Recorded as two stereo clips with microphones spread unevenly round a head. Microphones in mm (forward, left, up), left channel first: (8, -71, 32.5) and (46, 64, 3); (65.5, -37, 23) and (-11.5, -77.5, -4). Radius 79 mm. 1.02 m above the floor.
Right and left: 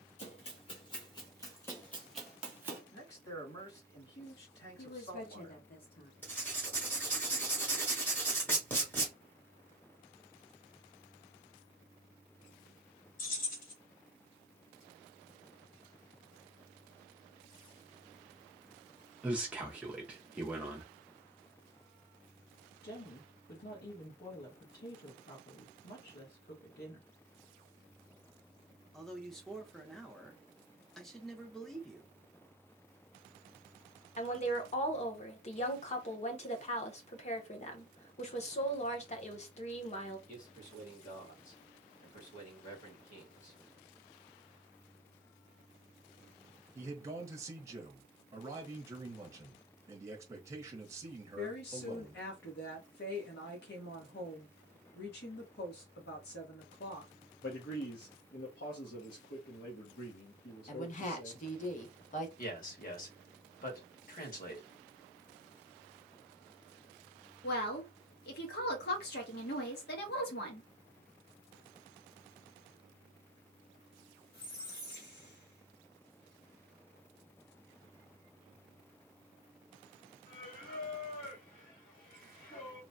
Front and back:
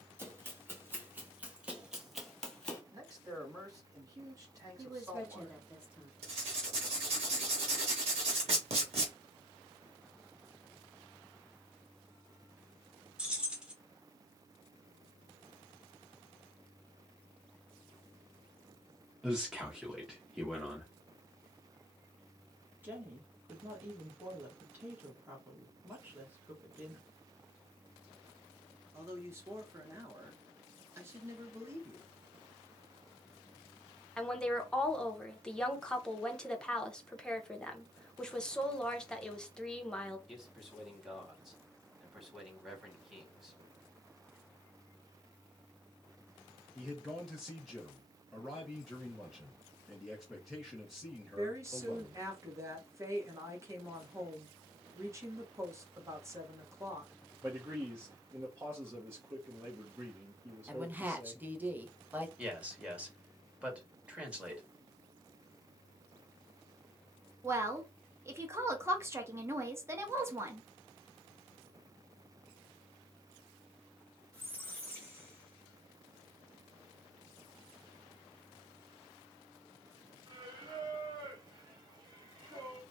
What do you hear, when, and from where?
0.2 s running footsteps: 85° right, 1.8 m; by 2.8 s 5° right, 1.2 m
2.9 s a man speaking: 110° right, 2 m
4.8 s a woman speaking: 85° right, 1.2 m
6.2 s writing: 175° right, 1.0 m
13.2 s keys jangling: 75° right, 1.2 m
19.2 s a man speaking: 140° left, 0.6 m
22.8 s a woman speaking: 90° right, 1.4 m
28.9 s a man speaking: 160° left, 0.7 m
34.2 s a woman speaking: 65° right, 0.9 m
40.3 s a man speaking: 70° right, 1.8 m
46.8 s a man speaking: 130° left, 0.8 m
51.4 s a woman speaking: 110° right, 1.2 m
57.4 s a man speaking: 105° right, 1.0 m
60.7 s a woman speaking: 120° right, 0.7 m
62.4 s a man speaking: 75° right, 1.6 m
67.4 s a woman speaking: 95° right, 1.1 m
74.3 s a squeak: 90° right, 1.9 m
80.3 s singing: 135° right, 1.3 m